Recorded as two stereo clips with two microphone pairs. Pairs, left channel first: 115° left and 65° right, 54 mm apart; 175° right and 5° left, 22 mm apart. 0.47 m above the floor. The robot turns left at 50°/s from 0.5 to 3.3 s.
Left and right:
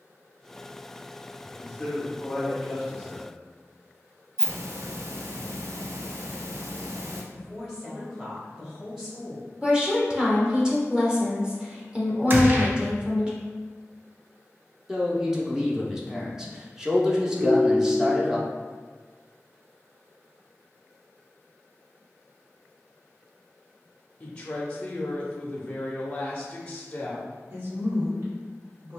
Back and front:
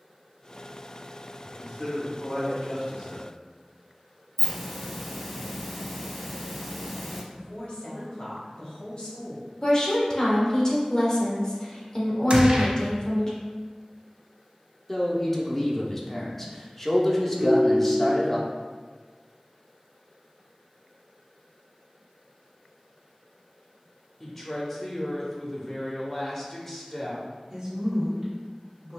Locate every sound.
1.4 s a man speaking: 80° left, 0.9 m; by 3.3 s 15° right, 0.9 m
4.4 s a hiss: 80° right, 0.6 m
7.3 s a woman speaking: 140° right, 1.4 m
9.6 s a woman speaking: 130° right, 1.1 m
12.3 s a gunshot: 15° right, 0.9 m
14.9 s a man speaking: 120° right, 0.7 m
17.4 s a ringtone: 25° right, 1.1 m
24.2 s a woman speaking: 140° left, 0.7 m
27.5 s a woman speaking: 45° right, 1.6 m